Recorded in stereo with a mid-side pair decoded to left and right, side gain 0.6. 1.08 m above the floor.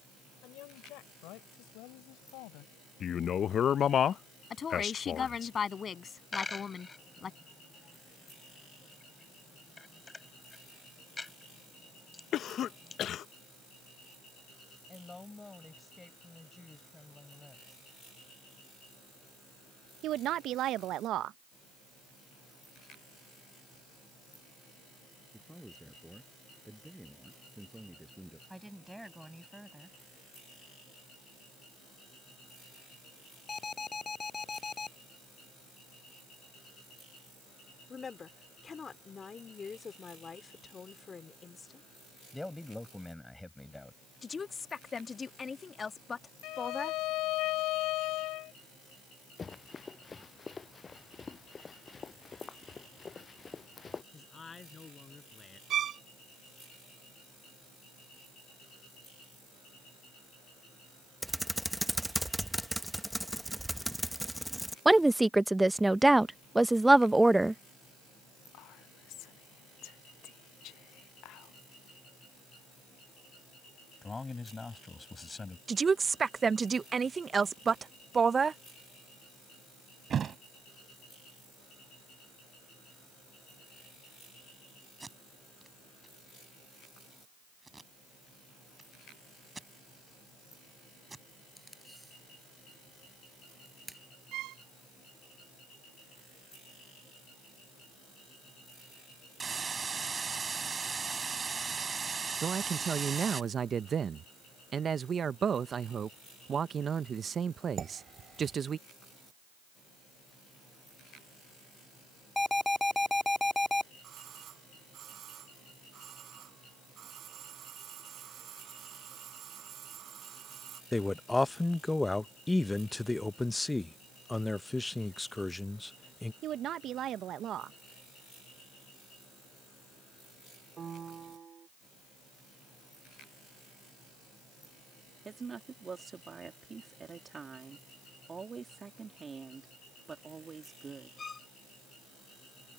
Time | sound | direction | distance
0.4 | a woman speaking | 70° left | ?
3.0 | a man speaking | 45° left | ?
4.5 | a woman speaking | 35° left | ?
6.3 | a dropped coin | 20° left | ?
12.3 | a cough | 50° left | ?
14.9 | a woman speaking | 15° left | ?
20.0 | a woman speaking | 55° right | ?
25.3 | a man speaking | straight ahead | ?
28.5 | a woman speaking | straight ahead | ?
33.5 | an alarm | 25° left | ?
37.9 | a woman speaking | 30° left | ?
42.3 | a man speaking | 10° left | ?
44.2 | a woman speaking | 30° left | ?
46.4 | a violin | 70° left | ?
49.4 | running footsteps | 30° left | ?
54.1 | a man speaking | 30° left | ?
55.7 | a violin | 45° right | ?
61.2 | typing on a keyboard | straight ahead | ?
64.8 | a woman speaking | 5° right | ?
68.5 | whispering | 60° left | ?
74.0 | a man speaking | 20° left | ?
75.7 | a woman speaking | 25° right | ?
80.1 | a thud | 40° right | ?
85.0 | tape being pulled | 15° right | ?
91.6 | tape being pulled | straight ahead | ?
94.3 | a violin | 65° right | ?
99.4 | a hiss | 25° right | ?
102.4 | a man speaking | 35° right | ?
107.8 | dishes clattering | 35° right | ?
112.4 | an alarm | 10° left | ?
114.0 | a doorbell | 50° right | ?
120.9 | a man speaking | 15° left | ?
126.4 | a woman speaking | 50° right | ?
130.8 | a piano | 35° right | ?
135.2 | a woman speaking | 25° right | ?
141.2 | a violin | 25° left | ?